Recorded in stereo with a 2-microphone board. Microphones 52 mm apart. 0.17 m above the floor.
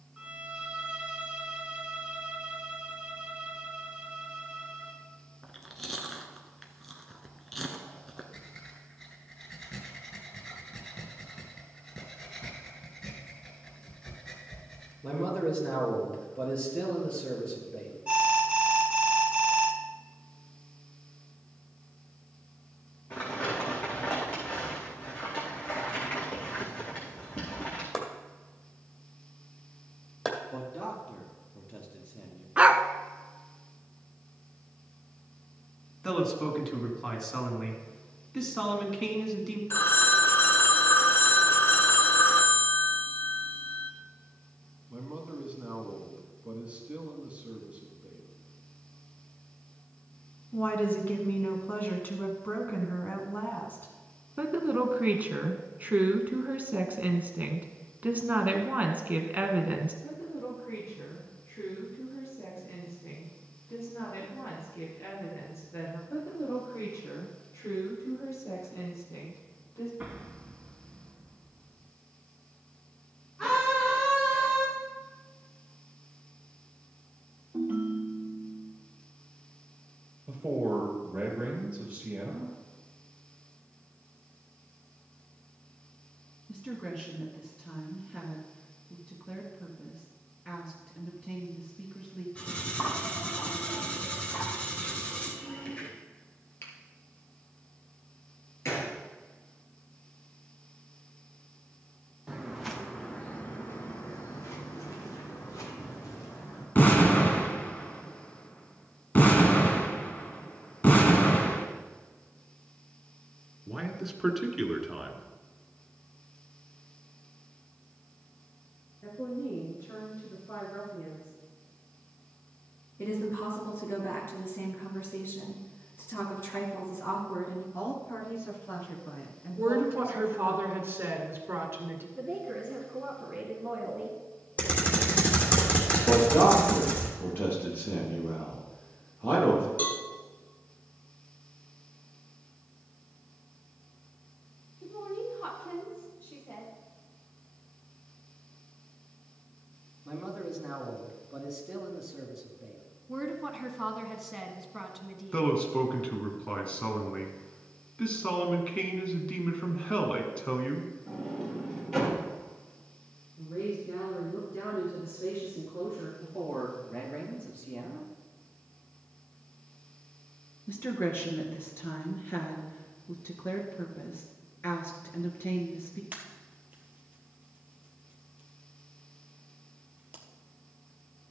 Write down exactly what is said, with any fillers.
My mother is now old, but is still in the service of faith. But doctor, protested Samuel. Philip, spoken to, replied sullenly, this Solomon Kane is a demon. My mother is now old, but is still in the service of faith. Why does it give me no pleasure to have broken her at last? But the little creature, true to her sex instinct, does not at once give evidence. But the little creature, true to her sex instinct, does not at once give evidence that her. But the little creature, true to her sex instinct, does. For Red Rains of Siena. Mister Gresham at this time had, with declared purpose, asked and obtained the speaker's leave. Why at this particular time? Eponine turned to the five ruffians. It is impossible to go back to the same conversation. To talk of trifles is awkward, and all parties are flattered by it. And word of what her father had said was brought to Medina. The Bakers have cooperated loyally. But doctor, protested Samuel, I don't think. Good morning, Hopkins, she said. My mother is now old, but is still in the service of faith. Word of what her father had said was brought to Medina. Philip, spoken to, replied sullenly, this Solomon Kane is a demon from hell, I tell you. The raised gallery looked down into the spacious enclosure. For Red Rains of Siena? Mister Gresham at this time had, with declared purpose, asked and obtained the speaker.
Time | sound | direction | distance
0.2 | a violin | 20° right (ahead or behind) | 0.7 m
5.4 | chewing | 5° left (ahead or behind) | 1.3 m
8.3 | breathing | 15° left (ahead or behind) | 3 m
15.0 | a man speaking | 25° left (ahead or behind) | 4 m
18.1 | an alarm | 20° right (ahead or behind) | 1.1 m
23.1 | crumpling | 45° left (ahead or behind) | 4.5 m
27.9 | chopping | 10° left (ahead or behind) | 2 m
30.5 | a man speaking | 30° left (ahead or behind) | 2.5 m
32.6 | a dog barking | 25° right (ahead or behind) | 0.6 m
36.0 | a man speaking | 10° left (ahead or behind) | 1.9 m
39.7 | a phone ringing | 50° left (ahead or behind) | 1.0 m
44.9 | a man speaking | 25° right (ahead or behind) | 1.6 m
50.5 | a woman speaking | 35° left (ahead or behind) | 1.5 m
54.4 | a woman speaking | 30° right (ahead or behind) | 1.3 m
60.0 | a woman speaking | 60° left (ahead or behind) | 3 m
66.1 | a woman speaking | 75° left (ahead or behind) | 4.5 m
70.0 | an explosion | 20° right (ahead or behind) | 2.5 m
73.4 | a scream | 10° left (ahead or behind) | 2 m
77.5 | a ringtone | 35° right (ahead or behind) | 1.8 m
80.3 | a man speaking | 20° right (ahead or behind) | 3.5 m
86.5 | a woman speaking | 15° left (ahead or behind) | 1.7 m
92.3 | cutlery clinking | 30° left (ahead or behind) | 4 m
96.6 | a finger snap | 55° left (ahead or behind) | 2.5 m
98.7 | a gunshot | 65° left (ahead or behind) | 3 m
102.3 | footsteps | 5° right (ahead or behind) | 2.5 m
106.8 | an explosion | 35° left (ahead or behind) | 1.3 m
113.7 | a man speaking | 5° right (ahead or behind) | 1.5 m
119.0 | a woman speaking | 60° left (ahead or behind) | 3 m
123.0 | a woman speaking | 50° left (ahead or behind) | 3 m
127.7 | a woman speaking | 55° left (ahead or behind) | 2.5 m
129.6 | a woman speaking | 45° right (ahead or behind) | 2 m
132.2 | a woman speaking | 20° right (ahead or behind) | 1.7 m
134.6 | typing on a keyboard | 30° left (ahead or behind) | 2.5 m
136.1 | a man speaking | 45° left (ahead or behind) | 4.5 m
139.8 | a cowbell | 35° left (ahead or behind) | 1.2 m
144.8 | a woman speaking | 40° left (ahead or behind) | 4 m
150.1 | a man speaking | 5° right (ahead or behind) | 1.7 m
153.1 | a woman speaking | 5° right (ahead or behind) | 1.4 m
155.3 | a man speaking | 25° left (ahead or behind) | 1.5 m
161.1 | a sliding door | 10° left (ahead or behind) | 4 m
163.4 | a woman speaking | 55° left (ahead or behind) | 2.5 m
166.2 | a man speaking | 30° left (ahead or behind) | 4 m
170.7 | a woman speaking | 45° left (ahead or behind) | 2 m
176.1 | a pop | 30° right (ahead or behind) | 1.6 m